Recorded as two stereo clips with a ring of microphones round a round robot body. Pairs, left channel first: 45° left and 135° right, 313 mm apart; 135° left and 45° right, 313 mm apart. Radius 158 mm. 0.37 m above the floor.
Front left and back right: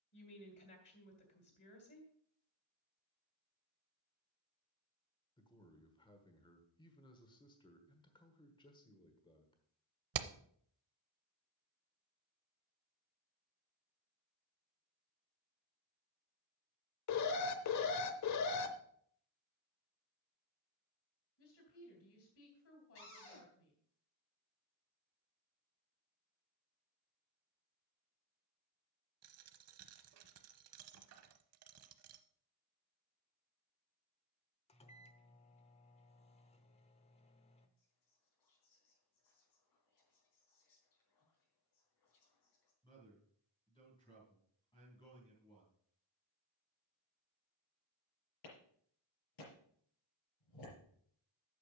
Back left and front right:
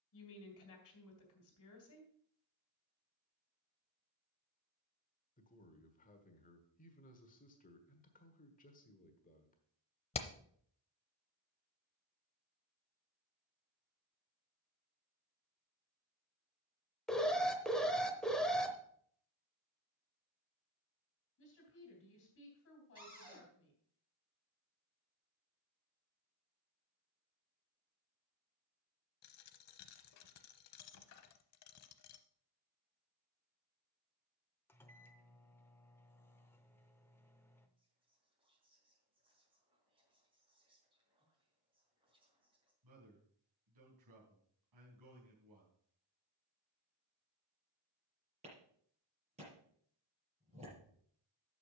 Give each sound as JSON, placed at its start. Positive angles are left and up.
{"t": 0.1, "sound": "a woman speaking", "azimuth_deg": 95, "distance_m": 2.5}
{"t": 5.4, "sound": "a man speaking", "azimuth_deg": 105, "distance_m": 1.3}
{"t": 10.1, "sound": "hammering", "azimuth_deg": -155, "distance_m": 0.7}
{"t": 17.1, "sound": "an alarm", "azimuth_deg": 45, "distance_m": 0.9}
{"t": 21.4, "sound": "a woman speaking", "azimuth_deg": 85, "distance_m": 3.5}
{"t": 22.9, "sound": "a cupboard door", "azimuth_deg": 30, "distance_m": 6.0}
{"t": 29.2, "sound": "a dropped coin", "azimuth_deg": 180, "distance_m": 0.7}
{"t": 34.7, "sound": "a microwave", "azimuth_deg": 65, "distance_m": 0.8}
{"t": 37.8, "sound": "whispering", "azimuth_deg": 30, "distance_m": 3.5}
{"t": 42.8, "sound": "a man speaking", "azimuth_deg": -30, "distance_m": 3.5}
{"t": 48.4, "sound": "a clap", "azimuth_deg": 25, "distance_m": 5.5}